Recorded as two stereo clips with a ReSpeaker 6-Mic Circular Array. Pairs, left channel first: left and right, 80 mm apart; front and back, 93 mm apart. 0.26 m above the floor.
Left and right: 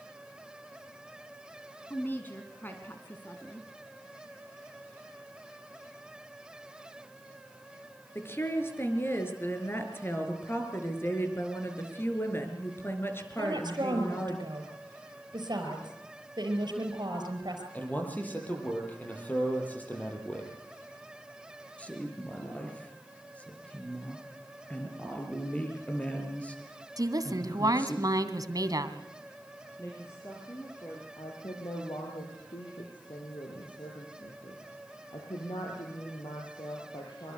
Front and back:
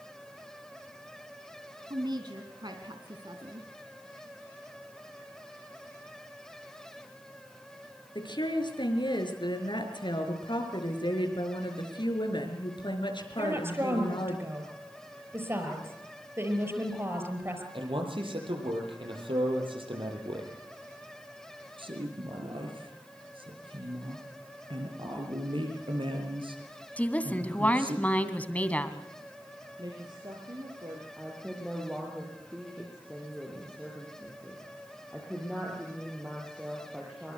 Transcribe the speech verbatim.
I need you, cried Patsy suddenly. The curious thing is that in that tale, the prophet is aided by one of the few women who play much part in strong while ago. Besides, the Englishman paused and pressed. And once he set to work in a thorough and systematic way. Save my life, said King Ma, and I will make amends. As he listened, Huarn's mind was made up. It was stuffing, for I could no longer keep its finger in circumstances. I could not demean myself by trying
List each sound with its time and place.
1.9 s a woman speaking: 150° left, 2 m
8.2 s a woman speaking: 30° left, 5 m
13.4 s a woman speaking: 120° right, 5.5 m
17.7 s a man speaking: 160° left, 8 m
21.8 s a woman speaking: 165° left, 5 m
27.0 s a woman speaking: 70° right, 2.5 m
29.8 s a woman speaking: 145° left, 4.5 m
31.2 s a woman speaking: 100° left, 6 m